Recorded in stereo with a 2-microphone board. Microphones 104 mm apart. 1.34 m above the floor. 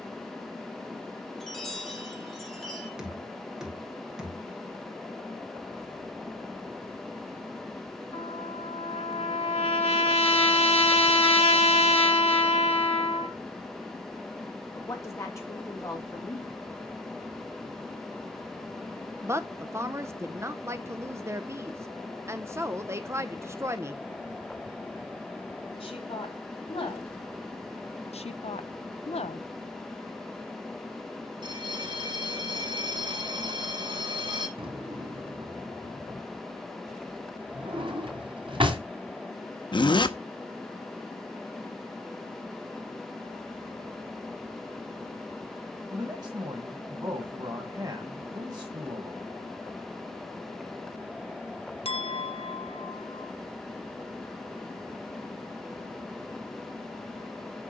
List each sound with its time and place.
1.4 s a chime: 5° left (ahead or behind), 3 m
3.0 s knocking: 5° right (ahead or behind), 1.9 m
8.1 s a trumpet: 70° left (ahead or behind), 3.5 m
14.8 s a woman speaking: 25° left (ahead or behind), 2.5 m
19.2 s a woman speaking: 25° right (ahead or behind), 0.5 m
25.8 s a woman speaking: 60° left (ahead or behind), 4 m
28.1 s a woman speaking: 80° left, 0.7 m
31.4 s a bell: 55° right (ahead or behind), 2.5 m
34.6 s a drawer: 55° right (ahead or behind), 2.5 m
39.7 s a zipper: 50° left (ahead or behind), 0.9 m
45.9 s a man speaking: 40° right (ahead or behind), 1.9 m
51.9 s a clink: 65° left (ahead or behind), 1.3 m